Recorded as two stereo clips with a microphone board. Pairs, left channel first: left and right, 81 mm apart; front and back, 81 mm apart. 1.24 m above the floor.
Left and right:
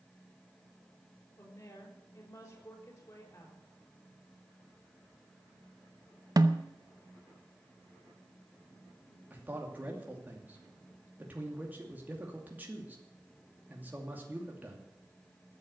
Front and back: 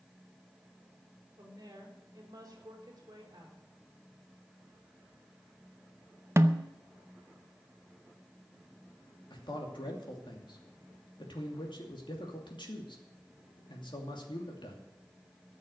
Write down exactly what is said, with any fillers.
From there, it must work its way out. I thought of dreadful things, between which it was difficult to choose, and so must you have done.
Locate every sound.
1.4 s a woman speaking: 135° left, 4.5 m
6.4 s a snare drum: 125° right, 0.7 m
9.3 s a man speaking: 20° right, 2.5 m